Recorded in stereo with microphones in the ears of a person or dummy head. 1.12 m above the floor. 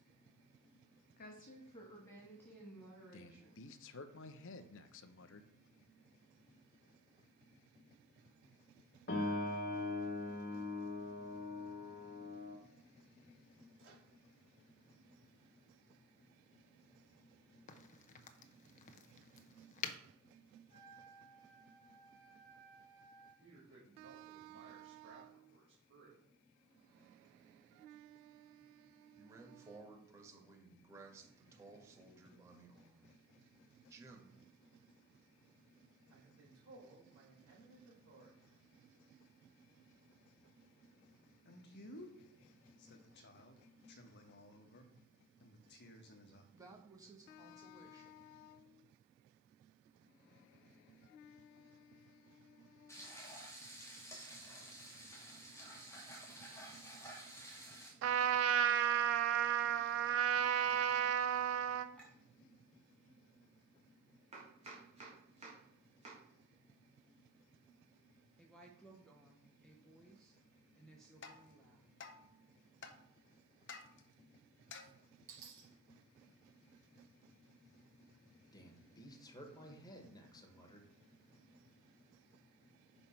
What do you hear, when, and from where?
1.2 s a woman speaking: 45° left (ahead or behind), 1.0 m; by 3.6 s 15° right (ahead or behind), 2.5 m
3.1 s a man speaking: 65° left (ahead or behind), 0.6 m
9.1 s a piano: 65° left (ahead or behind), 1.4 m
13.8 s a microwave: 70° right (ahead or behind), 2 m
17.7 s a crack: 45° left (ahead or behind), 0.6 m
20.7 s a trumpet: 40° right (ahead or behind), 3 m
23.4 s a man speaking: 75° right (ahead or behind), 3 m
29.2 s a man speaking: 10° right (ahead or behind), 1.6 m
36.1 s a man speaking: 85° right, 3.5 m
41.5 s a man speaking: 45° left (ahead or behind), 1.0 m
46.5 s a woman speaking: 25° right (ahead or behind), 1.0 m
52.9 s frying: 5° left (ahead or behind), 1.2 m
58.0 s a trumpet: 70° right (ahead or behind), 0.5 m
62.0 s a clink: centre (ahead or behind), 1.8 m
64.3 s chopping: 35° right (ahead or behind), 1.7 m
68.4 s a woman speaking: 5° left (ahead or behind), 0.8 m
71.2 s tapping: 55° left (ahead or behind), 0.6 m
75.3 s a dropped coin: 65° right (ahead or behind), 3 m
78.5 s a man speaking: 25° left (ahead or behind), 1.4 m